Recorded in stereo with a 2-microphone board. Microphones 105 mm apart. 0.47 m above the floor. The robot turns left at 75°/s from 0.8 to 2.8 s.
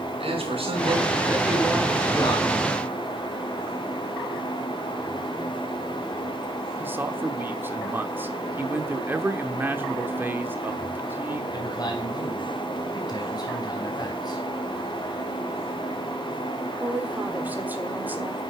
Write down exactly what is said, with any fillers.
As for Sunday, he sought for weeks and months. He went through every imaginable phase of fatigue and climbing roof. Victims hung down their backs. Holy Father, said Sir Lancelot,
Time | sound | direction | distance
0.2 | a man speaking | 120° right | 4.5 m
6.8 | a man speaking | 20° right (ahead or behind) | 1.0 m
11.5 | a man speaking | 40° left (ahead or behind) | 3.5 m
16.8 | a woman speaking | 15° right (ahead or behind) | 1.6 m